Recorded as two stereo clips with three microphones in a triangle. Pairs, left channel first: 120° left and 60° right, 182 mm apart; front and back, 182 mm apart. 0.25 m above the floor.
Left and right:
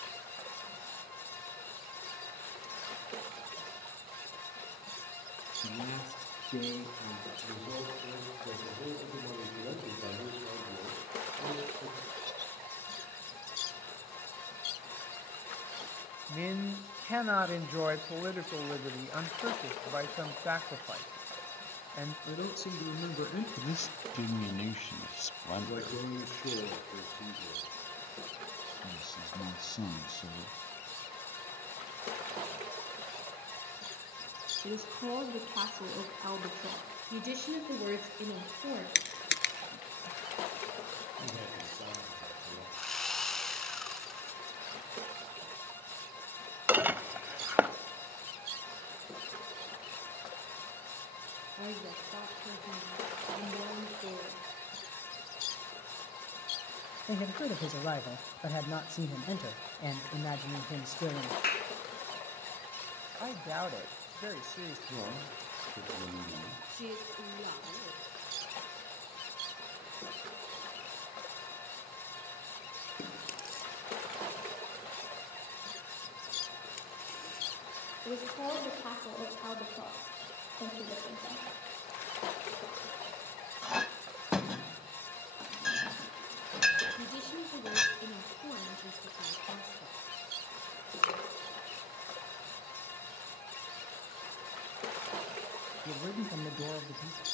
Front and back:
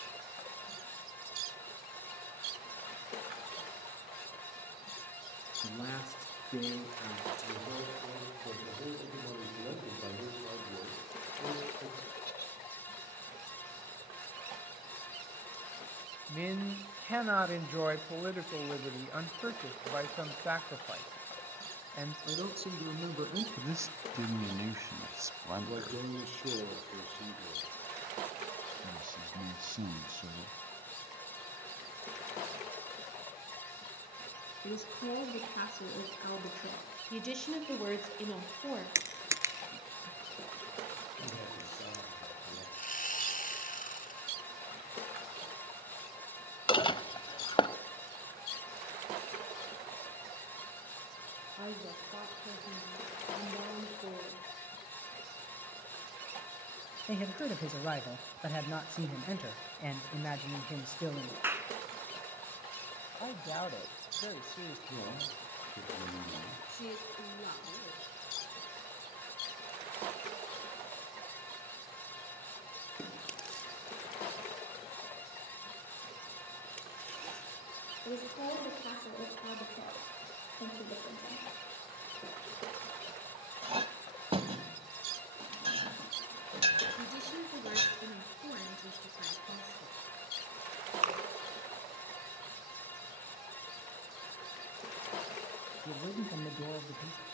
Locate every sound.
5.6 s a man speaking: 75° left, 4 m
7.4 s a man speaking: 110° right, 8.5 m
12.2 s a giggle: 5° left, 2.0 m
16.3 s a man speaking: 115° right, 1.0 m
22.2 s a woman speaking: 130° left, 2.5 m
23.6 s a man speaking: 115° left, 1.1 m
25.6 s a man speaking: 130° left, 3.5 m
28.8 s a man speaking: straight behind, 1.3 m
34.6 s a woman speaking: 5° right, 2.5 m
37.1 s a woman speaking: 85° right, 5 m
39.0 s crushing: 105° left, 1.9 m
41.2 s a man speaking: 25° right, 8 m
42.7 s sawing: 35° left, 2 m
46.7 s dishes clattering: 5° left, 0.7 m
51.6 s a woman speaking: 115° right, 4 m
57.1 s a man speaking: 75° left, 1.1 m
61.4 s a clap: 105° left, 1.9 m
63.2 s a woman speaking: 5° right, 1.0 m
64.9 s a man speaking: 10° left, 6 m
66.7 s a woman speaking: 25° right, 2.5 m
73.0 s chewing: 85° left, 6 m
78.0 s a woman speaking: 40° left, 9 m
83.6 s a clink: 145° right, 1.2 m
87.0 s a woman speaking: 175° left, 3.5 m
91.0 s a splash: 140° left, 2.5 m
95.8 s a man speaking: 5° left, 1.5 m